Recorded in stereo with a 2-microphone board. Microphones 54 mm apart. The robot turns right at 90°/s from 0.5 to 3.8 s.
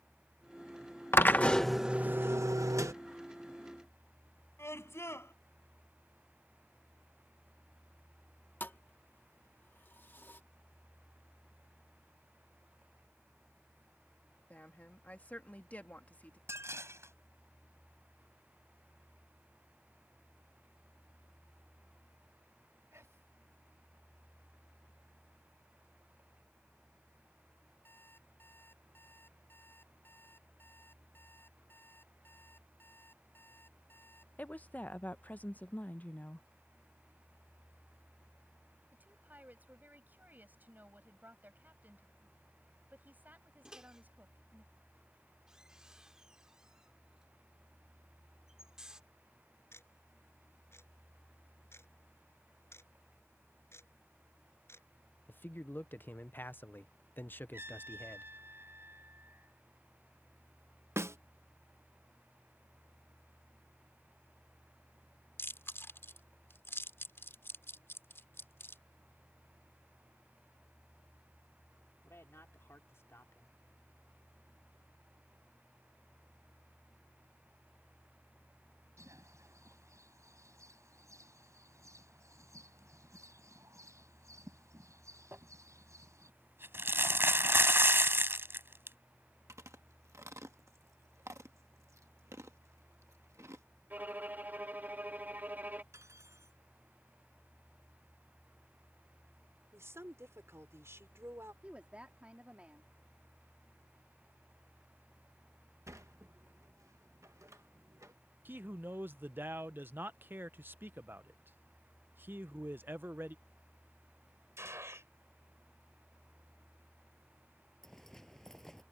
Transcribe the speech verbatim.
Damn him. I certainly did want to see... It was that about presence of mind, you know. The two pirates were very curious to know what had brought their captain to them, but he sat with his head on his hook. The figure looked at him impassively, then shook his dusty head. Not the heart to stop him. With some difficulty, she drew out. He was that kind of a man. He who knows the Tao does not care to speak about it. He who is ever ready.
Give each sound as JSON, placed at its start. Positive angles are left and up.
{"t": 1.1, "sound": "a drill", "azimuth_deg": 125}
{"t": 4.6, "sound": "a scream", "side_deg": 55}
{"t": 8.6, "sound": "a thud", "side_deg": 40}
{"t": 14.5, "sound": "a woman speaking", "side_deg": 30}
{"t": 16.5, "sound": "dishes clattering", "side_deg": -60}
{"t": 22.9, "sound": "whispering", "side_deg": -65}
{"t": 27.9, "sound": "an alarm clock", "side_deg": 45}
{"t": 34.4, "sound": "a woman speaking", "side_deg": 30}
{"t": 38.9, "sound": "a woman speaking", "side_deg": -30}
{"t": 43.6, "sound": "a microwave", "side_deg": -15}
{"t": 49.7, "sound": "ticking", "side_deg": 50}
{"t": 55.3, "sound": "a man speaking", "side_deg": 40}
{"t": 57.5, "sound": "a trumpet", "side_deg": -45}
{"t": 61.0, "sound": "a snare drum", "side_deg": -55}
{"t": 65.4, "sound": "chewing", "side_deg": 45}
{"t": 72.0, "sound": "a man speaking", "side_deg": 55}
{"t": 79.0, "sound": "a bird", "side_deg": -75}
{"t": 85.3, "sound": "crumpling", "side_deg": -45}
{"t": 89.5, "sound": "chewing", "side_deg": -60}
{"t": 93.9, "sound": "a violin", "side_deg": -35}
{"t": 95.9, "sound": "cutlery clinking", "side_deg": -65}
{"t": 99.7, "sound": "a woman speaking", "side_deg": -60}
{"t": 101.6, "sound": "a woman speaking", "side_deg": -25}
{"t": 105.9, "sound": "a sliding door", "side_deg": -65}
{"t": 108.5, "sound": "a man speaking", "side_deg": -40}
{"t": 114.6, "sound": "a gunshot", "side_deg": -60}
{"t": 117.8, "sound": "footsteps", "side_deg": 10}